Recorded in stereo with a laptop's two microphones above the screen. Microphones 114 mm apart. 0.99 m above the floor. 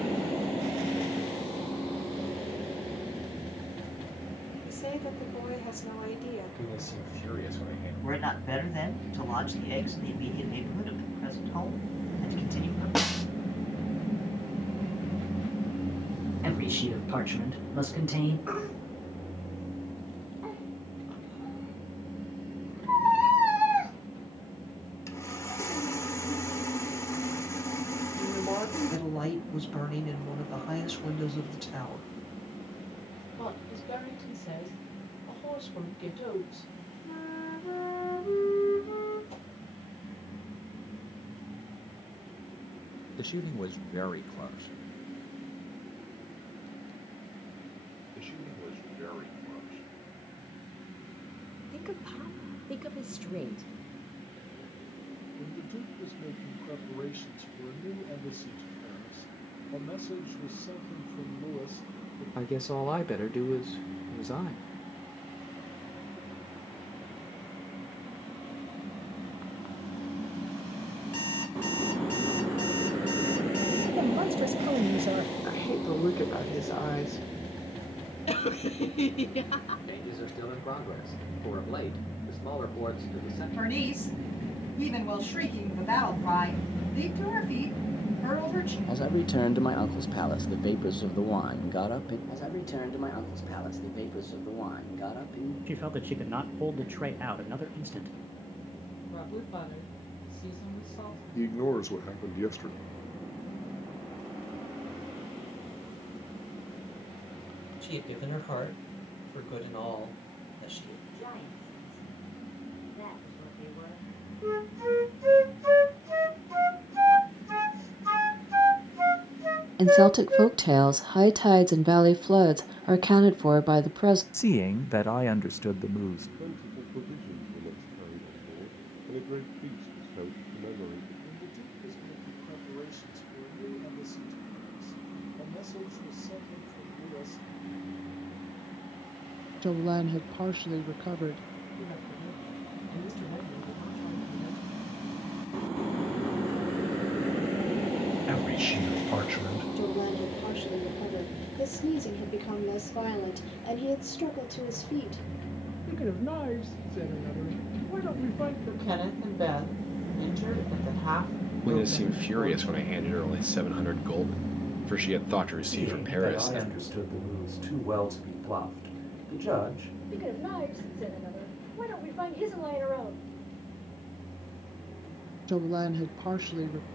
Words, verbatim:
They say that the boy has no idea. People seem furious when I hit. Were it not better, then, to lodge the eggs in the immediate neighborhood of the present home, and to continue her... Every sheet of parchment must contain... that a light was burning in one of the highest windows of the tower. But, as Barrington says, a horse won't get oats. The shooting was very close. The shooting was very close. Think of Papa. Think of his strait. When the Duke was making preparations for a new embassy to Paris, a message was sent him from Louis. I guess all I better do is resign. The monstrous ponies are... I hate the look about his eyes. Changes are still in progress, for of late, the smaller ports to the center... Bernice, even while shrieking the battle cry, leaped to her feet, hurled her... As I returned to my uncle's palace, the vapors of the wine got up in... As I returned to my uncle's palace, the vapors of the wine got up in... She felt that she could not hold the tray out another instant. Rub with butter, season with salt. He ignores what happened yesterday. She had given her heart, for good and all, as she had... Giant sins. That was what they were. In Celtic folk tales, high tides and valley floods are accounted for by the present. Seeing that I understood the moves. Plentiful provisions were next carried on board, and a great feast was held to commemorate it. When the Duke was making preparations for a new embassy to Paris, a message was sent him from Louis. Chauvelin had partially recovered. He left the room, and Mister Medfield did not try to prevent him. Every sheet of parchment. Chauvelin had partially recovered. His sneezing had become less violent, and he had struggled to his feet. Speaking of knives, said another, why don't we find... So Kenneth and Beth entered at the half... Lena seemed furious when I handed her only seven hundred gulden, for she had thought to receive from Paris... That I understood the moves too well to be bluffed. The judge... Speaking of knives, said another, why don't we find his and laying around? Chauvelin had partially...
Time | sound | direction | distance
4.6 | a woman speaking | 55° left (ahead or behind) | 3.5 m
6.6 | a man speaking | 25° left (ahead or behind) | 3 m
8.0 | a man speaking | 20° left (ahead or behind) | 7.5 m
12.9 | a snare drum | centre (ahead or behind) | 1.1 m
16.4 | a man speaking | 20° right (ahead or behind) | 4 m
18.5 | a baby crying | 15° right (ahead or behind) | 2.5 m
25.1 | sawing | 25° left (ahead or behind) | 1.7 m
28.2 | a woman speaking | centre (ahead or behind) | 6 m
33.4 | a woman speaking | 60° left (ahead or behind) | 5.5 m
37.0 | a flute | 45° left (ahead or behind) | 2.5 m
39.3 | a whoosh | 85° left | 3 m
43.2 | a man speaking | 40° left (ahead or behind) | 0.7 m
48.1 | a man speaking | 10° right (ahead or behind) | 4 m
51.7 | a woman speaking | 5° right (ahead or behind) | 1.1 m
55.4 | a man speaking | 15° left (ahead or behind) | 1.5 m
62.4 | a woman speaking | 10° left (ahead or behind) | 1.3 m
71.1 | an alarm clock | 20° left (ahead or behind) | 7 m
74.0 | a man speaking | 55° right (ahead or behind) | 0.8 m
75.4 | a woman speaking | 25° left (ahead or behind) | 2.5 m
78.3 | laughter | 65° left (ahead or behind) | 1.0 m
79.9 | a man speaking | 45° left (ahead or behind) | 2.5 m
83.6 | a woman speaking | 15° left (ahead or behind) | 7 m
88.9 | a man speaking | 40° left (ahead or behind) | 0.6 m
92.3 | a man speaking | 30° left (ahead or behind) | 2.5 m
95.7 | a man speaking | 20° right (ahead or behind) | 0.9 m
99.1 | a woman speaking | 45° left (ahead or behind) | 1.7 m
101.3 | a man speaking | 25° left (ahead or behind) | 1.4 m
107.8 | a man speaking | 55° left (ahead or behind) | 3.5 m
111.1 | a woman speaking | 70° left (ahead or behind) | 4.5 m
114.4 | a flute | 25° right (ahead or behind) | 1.1 m
119.8 | a woman speaking | 40° right (ahead or behind) | 0.8 m
124.3 | a man speaking | 25° left (ahead or behind) | 0.6 m
126.4 | a man speaking | 65° right (ahead or behind) | 0.7 m
131.2 | a man speaking | 25° left (ahead or behind) | 2 m
139.6 | a woman speaking | 40° right (ahead or behind) | 0.5 m
141.8 | a woman speaking | 85° left | 6.5 m
148.3 | a man speaking | 10° right (ahead or behind) | 5.5 m
149.8 | a woman speaking | 60° left (ahead or behind) | 3 m
155.9 | a woman speaking | 5° left (ahead or behind) | 1.2 m
158.7 | a woman speaking | 35° right (ahead or behind) | 4.5 m
161.7 | a man speaking | 10° right (ahead or behind) | 0.9 m
165.6 | a man speaking | 25° right (ahead or behind) | 4.5 m
170.1 | a woman speaking | 15° right (ahead or behind) | 5 m
175.5 | a woman speaking | 35° right (ahead or behind) | 0.9 m